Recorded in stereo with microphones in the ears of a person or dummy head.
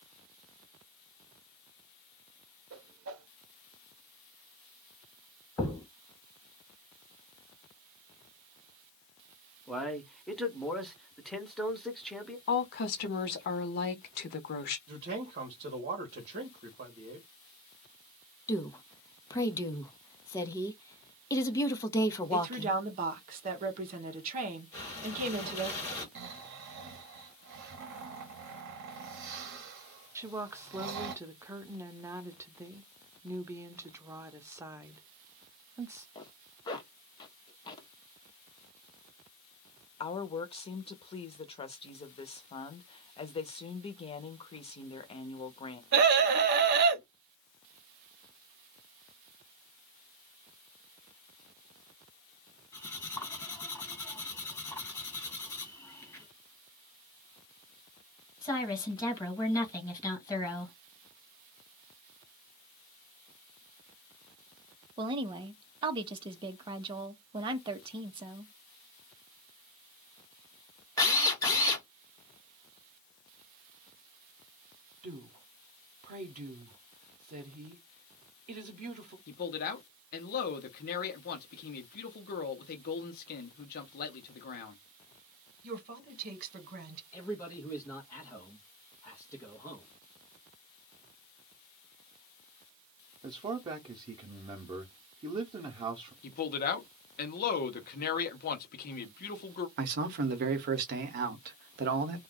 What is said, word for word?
Why, it took Morris, the ten stone six champion. All customers are alike to the grocer. Zutang comes to the water to drink, replied the ape. Do, pray do, said he. It is a beautiful day for walking. They threw down the box that represented a train and came into the... She walked slowly to the curtain and nodded to the Nubian to draw it aside. It's... Our work seemed to please the trustees of this fund, as they soon began increasing their annual grant. Cyrus and Deborah were nothing if not thorough. Well, anyway, I'll be just as big, cried Joel, when I'm thirteen, so... Do, pray do, said he. It is a beautiful... He pulled it out, and lo, the canary at once became a beautiful girl with a golden skin who jumped lightly to the ground. Your father takes for granted everybody who is not at home has to go home. As far back as he can remember, he lived in a house... From... He pulled it out, and lo, the canary at once became a beautiful girl... I saw from the very first day out that all that...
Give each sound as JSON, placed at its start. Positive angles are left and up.
{"t": 2.7, "sound": "a whoosh", "side_deg": -70, "distance_m": 0.6}
{"t": 5.6, "sound": "a thud", "side_deg": 10, "distance_m": 2.0}
{"t": 9.7, "sound": "a man speaking", "side_deg": 0, "distance_m": 0.6}
{"t": 12.5, "sound": "a woman speaking", "side_deg": 50, "distance_m": 0.8}
{"t": 14.9, "sound": "a man speaking", "side_deg": -45, "distance_m": 1.0}
{"t": 18.5, "sound": "a woman speaking", "side_deg": 20, "distance_m": 0.8}
{"t": 22.3, "sound": "a woman speaking", "side_deg": -40, "distance_m": 0.7}
{"t": 24.7, "sound": "breathing", "side_deg": 25, "distance_m": 1.5}
{"t": 26.1, "sound": "snoring", "side_deg": -65, "distance_m": 0.6}
{"t": 30.1, "sound": "a woman speaking", "side_deg": -15, "distance_m": 0.5}
{"t": 36.1, "sound": "a zipper", "side_deg": 25, "distance_m": 0.9}
{"t": 40.0, "sound": "a woman speaking", "side_deg": 30, "distance_m": 0.5}
{"t": 45.9, "sound": "a scream", "side_deg": -55, "distance_m": 0.9}
{"t": 52.7, "sound": "cutlery clinking", "side_deg": 15, "distance_m": 1.8}
{"t": 58.4, "sound": "a woman speaking", "side_deg": 20, "distance_m": 1.6}
{"t": 65.0, "sound": "a woman speaking", "side_deg": -25, "distance_m": 0.8}
{"t": 71.0, "sound": "a drill", "side_deg": 25, "distance_m": 1.3}
{"t": 75.0, "sound": "a woman speaking", "side_deg": -50, "distance_m": 0.7}
{"t": 79.3, "sound": "a man speaking", "side_deg": 55, "distance_m": 0.7}
{"t": 85.6, "sound": "a woman speaking", "side_deg": -50, "distance_m": 1.3}
{"t": 87.1, "sound": "a man speaking", "side_deg": 15, "distance_m": 0.8}
{"t": 93.2, "sound": "a man speaking", "side_deg": -30, "distance_m": 0.6}
{"t": 96.2, "sound": "a man speaking", "side_deg": 55, "distance_m": 0.8}
{"t": 99.8, "sound": "a man speaking", "side_deg": -45, "distance_m": 0.5}